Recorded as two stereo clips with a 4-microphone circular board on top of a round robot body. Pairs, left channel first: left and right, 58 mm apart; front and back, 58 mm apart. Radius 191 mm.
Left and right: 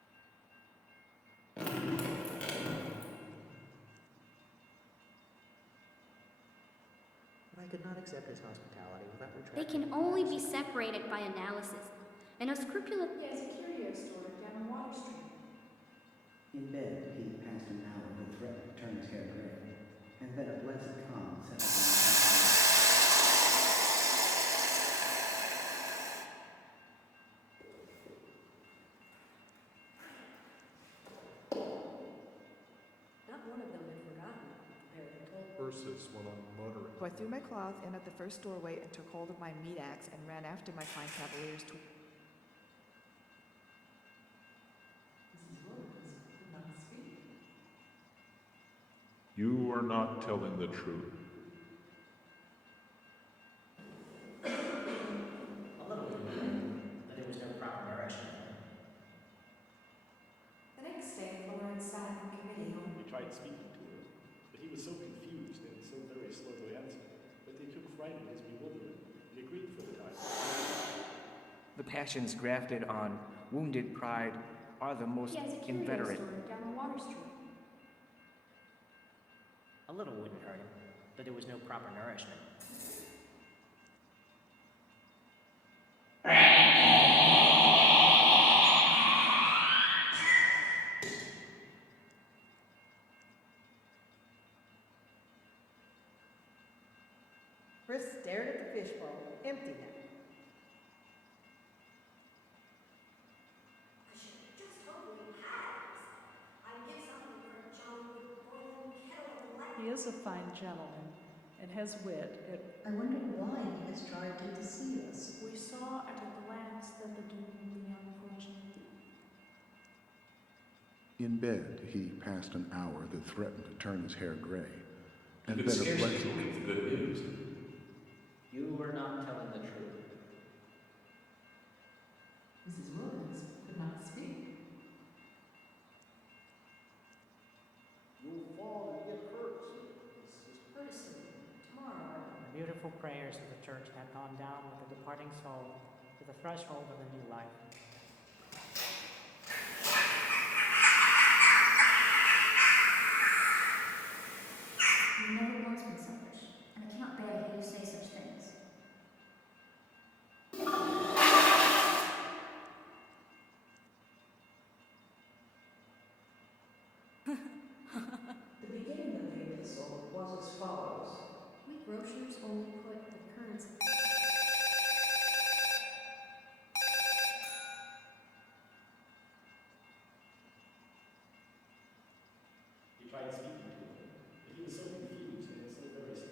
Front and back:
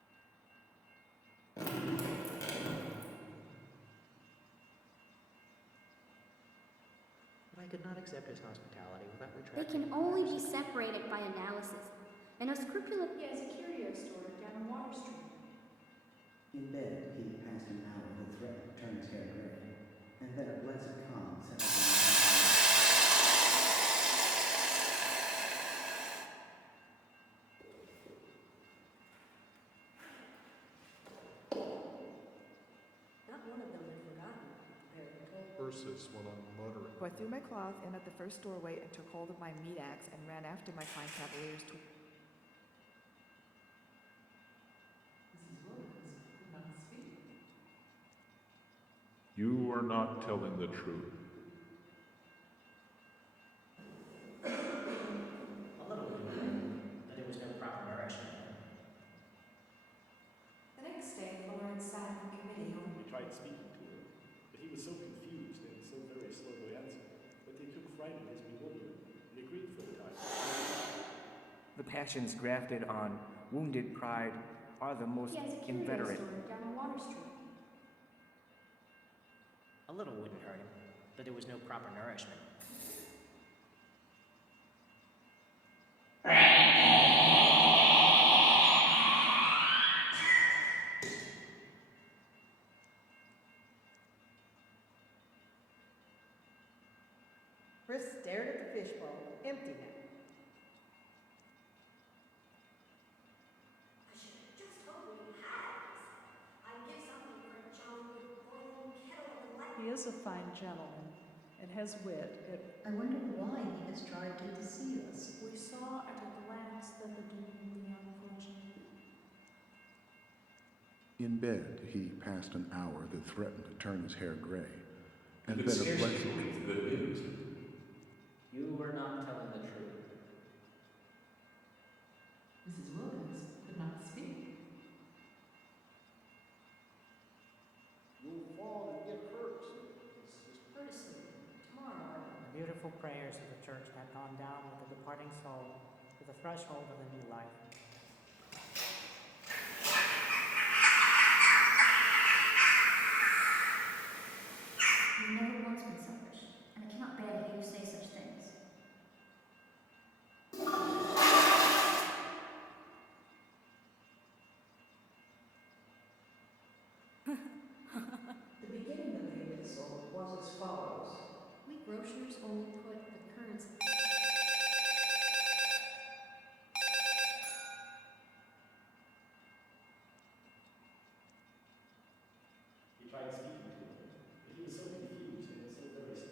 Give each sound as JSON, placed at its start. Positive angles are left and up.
{"t": 1.6, "sound": "dripping", "azimuth_deg": 20, "distance_m": 1.6}
{"t": 7.5, "sound": "a man speaking", "azimuth_deg": -70, "distance_m": 0.8}
{"t": 9.6, "sound": "a woman speaking", "azimuth_deg": -175, "distance_m": 0.7}
{"t": 13.2, "sound": "a woman speaking", "azimuth_deg": 80, "distance_m": 2.5}
{"t": 16.5, "sound": "a man speaking", "azimuth_deg": -20, "distance_m": 1.1}
{"t": 21.6, "sound": "a hiss", "azimuth_deg": -100, "distance_m": 0.7}
{"t": 27.6, "sound": "a zipper", "azimuth_deg": 80, "distance_m": 2.0}
{"t": 33.3, "sound": "a woman speaking", "azimuth_deg": 35, "distance_m": 1.5}
{"t": 35.6, "sound": "a man speaking", "azimuth_deg": -70, "distance_m": 1.0}
{"t": 37.0, "sound": "a woman speaking", "azimuth_deg": 35, "distance_m": 0.5}
{"t": 40.8, "sound": "a camera shutter", "azimuth_deg": 40, "distance_m": 2.5}
{"t": 45.3, "sound": "a woman speaking", "azimuth_deg": 50, "distance_m": 2.5}
{"t": 49.4, "sound": "a man speaking", "azimuth_deg": 35, "distance_m": 0.7}
{"t": 53.8, "sound": "a cough", "azimuth_deg": -170, "distance_m": 1.2}
{"t": 55.8, "sound": "a man speaking", "azimuth_deg": 35, "distance_m": 2.5}
{"t": 60.8, "sound": "a woman speaking", "azimuth_deg": 40, "distance_m": 3.0}
{"t": 63.0, "sound": "a man speaking", "azimuth_deg": -25, "distance_m": 1.4}
{"t": 69.8, "sound": "a hiss", "azimuth_deg": 80, "distance_m": 1.6}
{"t": 71.8, "sound": "a man speaking", "azimuth_deg": 15, "distance_m": 0.6}
{"t": 75.3, "sound": "a woman speaking", "azimuth_deg": 175, "distance_m": 1.2}
{"t": 79.9, "sound": "a man speaking", "azimuth_deg": -75, "distance_m": 0.8}
{"t": 82.5, "sound": "a zipper", "azimuth_deg": 60, "distance_m": 1.2}
{"t": 86.2, "sound": "a scream", "azimuth_deg": 15, "distance_m": 2.0}
{"t": 91.0, "sound": "dishes clattering", "azimuth_deg": -25, "distance_m": 2.0}
{"t": 97.9, "sound": "a woman speaking", "azimuth_deg": 45, "distance_m": 0.9}
{"t": 104.1, "sound": "a woman speaking", "azimuth_deg": 40, "distance_m": 3.5}
{"t": 109.8, "sound": "a woman speaking", "azimuth_deg": -40, "distance_m": 0.7}
{"t": 112.8, "sound": "a woman speaking", "azimuth_deg": 85, "distance_m": 1.9}
{"t": 115.4, "sound": "a woman speaking", "azimuth_deg": 20, "distance_m": 1.7}
{"t": 118.8, "sound": "a zipper", "azimuth_deg": 155, "distance_m": 0.8}
{"t": 121.2, "sound": "a man speaking", "azimuth_deg": -140, "distance_m": 0.5}
{"t": 125.5, "sound": "a man speaking", "azimuth_deg": 10, "distance_m": 2.0}
{"t": 128.5, "sound": "a man speaking", "azimuth_deg": 15, "distance_m": 1.7}
{"t": 132.7, "sound": "a woman speaking", "azimuth_deg": 110, "distance_m": 1.9}
{"t": 138.2, "sound": "a man speaking", "azimuth_deg": 85, "distance_m": 1.8}
{"t": 140.7, "sound": "a woman speaking", "azimuth_deg": 45, "distance_m": 2.5}
{"t": 142.4, "sound": "a man speaking", "azimuth_deg": -30, "distance_m": 0.7}
{"t": 147.7, "sound": "tearing paper", "azimuth_deg": 50, "distance_m": 3.5}
{"t": 149.5, "sound": "a bird", "azimuth_deg": 55, "distance_m": 1.3}
{"t": 155.2, "sound": "a woman speaking", "azimuth_deg": 110, "distance_m": 1.9}
{"t": 160.5, "sound": "a toilet flushing", "azimuth_deg": 20, "distance_m": 0.8}
{"t": 167.3, "sound": "laughter", "azimuth_deg": -155, "distance_m": 0.6}
{"t": 168.6, "sound": "a woman speaking", "azimuth_deg": 50, "distance_m": 2.0}
{"t": 171.7, "sound": "a woman speaking", "azimuth_deg": 80, "distance_m": 1.7}
{"t": 173.8, "sound": "a ringtone", "azimuth_deg": 105, "distance_m": 0.8}
{"t": 177.4, "sound": "a buzzer", "azimuth_deg": 55, "distance_m": 3.0}
{"t": 183.0, "sound": "a man speaking", "azimuth_deg": 5, "distance_m": 3.5}